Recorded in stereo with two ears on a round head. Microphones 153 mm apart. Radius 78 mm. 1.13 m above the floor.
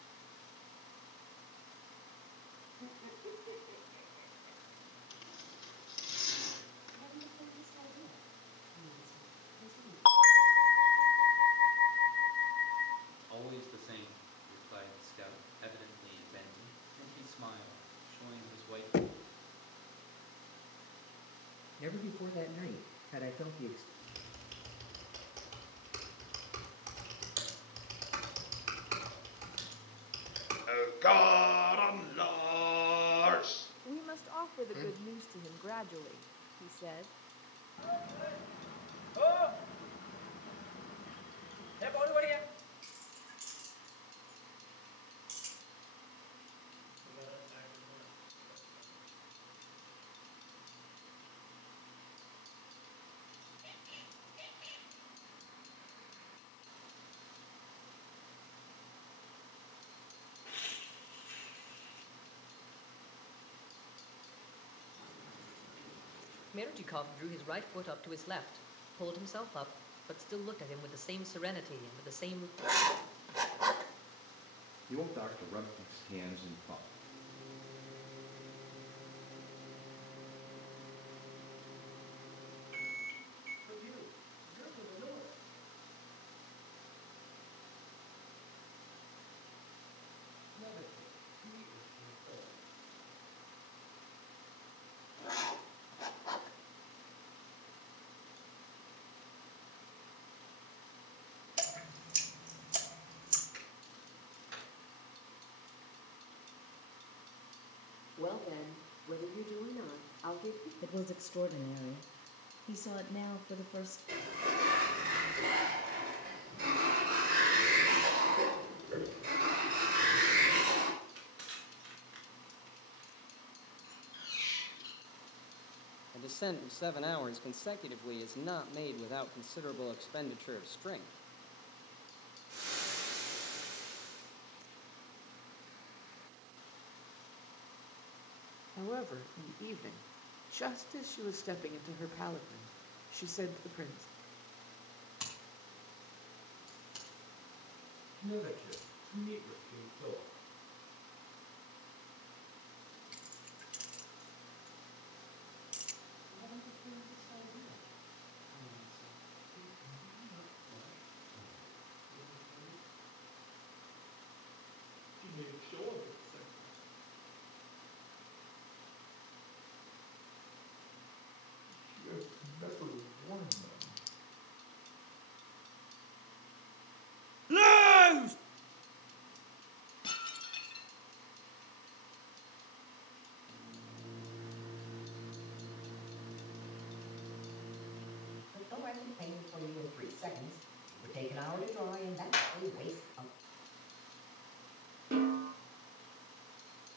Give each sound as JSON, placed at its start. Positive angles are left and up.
{"t": 2.8, "sound": "laughter", "side_deg": -25, "distance_m": 1.8}
{"t": 5.1, "sound": "tearing paper", "side_deg": 25, "distance_m": 3.0}
{"t": 6.9, "sound": "a woman speaking", "side_deg": -70, "distance_m": 5.5}
{"t": 10.1, "sound": "a bell", "side_deg": 60, "distance_m": 0.7}
{"t": 13.1, "sound": "a man speaking", "side_deg": -80, "distance_m": 3.0}
{"t": 18.9, "sound": "knocking", "side_deg": 65, "distance_m": 0.5}
{"t": 21.8, "sound": "a man speaking", "side_deg": 50, "distance_m": 1.2}
{"t": 24.0, "sound": "typing on a keyboard", "side_deg": -50, "distance_m": 3.0}
{"t": 30.7, "sound": "singing", "side_deg": 60, "distance_m": 1.2}
{"t": 33.9, "sound": "a woman speaking", "side_deg": 10, "distance_m": 0.6}
{"t": 37.8, "sound": "a shout", "side_deg": 45, "distance_m": 1.3}
{"t": 42.8, "sound": "keys jangling", "side_deg": -50, "distance_m": 3.5}
{"t": 47.0, "sound": "a man speaking", "side_deg": -50, "distance_m": 7.0}
{"t": 53.6, "sound": "a squeak", "side_deg": -5, "distance_m": 2.5}
{"t": 60.5, "sound": "laughter", "side_deg": 15, "distance_m": 2.5}
{"t": 65.0, "sound": "boiling", "side_deg": -85, "distance_m": 7.0}
{"t": 66.5, "sound": "a man speaking", "side_deg": 5, "distance_m": 1.4}
{"t": 72.6, "sound": "writing", "side_deg": -20, "distance_m": 1.6}
{"t": 74.9, "sound": "a man speaking", "side_deg": -15, "distance_m": 1.9}
{"t": 76.9, "sound": "a microwave", "side_deg": -60, "distance_m": 3.5}
{"t": 83.7, "sound": "a man speaking", "side_deg": -65, "distance_m": 7.0}
{"t": 90.5, "sound": "a man speaking", "side_deg": -65, "distance_m": 5.0}
{"t": 95.2, "sound": "writing", "side_deg": 20, "distance_m": 1.0}
{"t": 101.6, "sound": "dripping", "side_deg": -50, "distance_m": 2.0}
{"t": 103.5, "sound": "a clap", "side_deg": -70, "distance_m": 8.0}
{"t": 108.2, "sound": "a woman speaking", "side_deg": 20, "distance_m": 2.0}
{"t": 110.8, "sound": "a woman speaking", "side_deg": 45, "distance_m": 1.0}
{"t": 114.1, "sound": "a sliding door", "side_deg": -55, "distance_m": 5.0}
{"t": 121.0, "sound": "crushing", "side_deg": -85, "distance_m": 4.0}
{"t": 123.8, "sound": "a squeak", "side_deg": 20, "distance_m": 2.0}
{"t": 126.1, "sound": "a man speaking", "side_deg": 25, "distance_m": 0.7}
{"t": 132.5, "sound": "frying", "side_deg": -75, "distance_m": 6.0}
{"t": 138.8, "sound": "a woman speaking", "side_deg": 15, "distance_m": 1.1}
{"t": 145.2, "sound": "scissors", "side_deg": -5, "distance_m": 3.5}
{"t": 148.2, "sound": "a man speaking", "side_deg": -80, "distance_m": 5.5}
{"t": 153.1, "sound": "keys jangling", "side_deg": -5, "distance_m": 0.8}
{"t": 156.3, "sound": "a woman speaking", "side_deg": -40, "distance_m": 3.5}
{"t": 159.8, "sound": "a man speaking", "side_deg": -60, "distance_m": 7.0}
{"t": 165.2, "sound": "a woman speaking", "side_deg": -30, "distance_m": 3.5}
{"t": 171.7, "sound": "a man speaking", "side_deg": -30, "distance_m": 4.5}
{"t": 173.5, "sound": "a clink", "side_deg": 30, "distance_m": 0.7}
{"t": 177.5, "sound": "a shout", "side_deg": -45, "distance_m": 0.7}
{"t": 180.0, "sound": "dishes clattering", "side_deg": 30, "distance_m": 1.2}
{"t": 183.5, "sound": "a microwave", "side_deg": -25, "distance_m": 0.6}
{"t": 188.5, "sound": "a man speaking", "side_deg": -10, "distance_m": 5.5}
{"t": 192.3, "sound": "a clap", "side_deg": 40, "distance_m": 3.0}
{"t": 195.1, "sound": "a snare drum", "side_deg": -55, "distance_m": 3.0}